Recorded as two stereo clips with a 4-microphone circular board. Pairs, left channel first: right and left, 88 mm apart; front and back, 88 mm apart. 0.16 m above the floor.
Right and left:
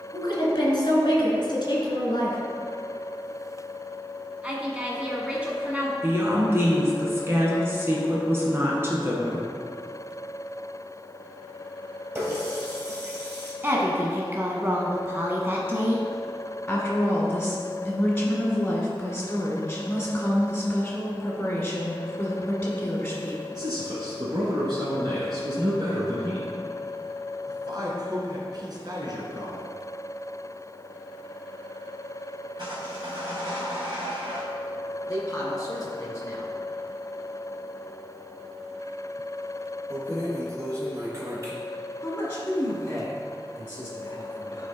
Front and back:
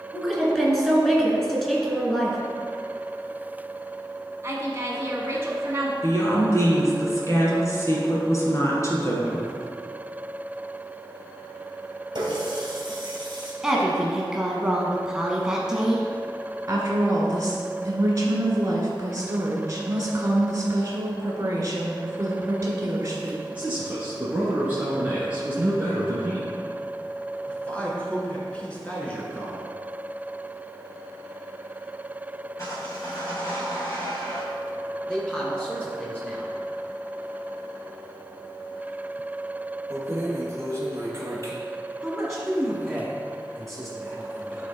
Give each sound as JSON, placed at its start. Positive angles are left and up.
{"t": 0.1, "sound": "a woman speaking", "azimuth_deg": -85, "distance_m": 1.8}
{"t": 4.4, "sound": "a woman speaking", "azimuth_deg": 155, "distance_m": 1.4}
{"t": 6.0, "sound": "a woman speaking", "azimuth_deg": 40, "distance_m": 1.9}
{"t": 12.2, "sound": "a running tap", "azimuth_deg": 145, "distance_m": 2.5}
{"t": 13.6, "sound": "a woman speaking", "azimuth_deg": 105, "distance_m": 1.0}
{"t": 16.7, "sound": "a woman speaking", "azimuth_deg": -150, "distance_m": 1.3}
{"t": 23.6, "sound": "a man speaking", "azimuth_deg": 110, "distance_m": 2.0}
{"t": 27.5, "sound": "a man speaking", "azimuth_deg": 70, "distance_m": 1.8}
{"t": 32.6, "sound": "sawing", "azimuth_deg": 55, "distance_m": 2.5}
{"t": 35.1, "sound": "a man speaking", "azimuth_deg": -75, "distance_m": 2.0}
{"t": 39.9, "sound": "keys jangling", "azimuth_deg": 130, "distance_m": 1.4}
{"t": 42.0, "sound": "a man speaking", "azimuth_deg": -95, "distance_m": 1.4}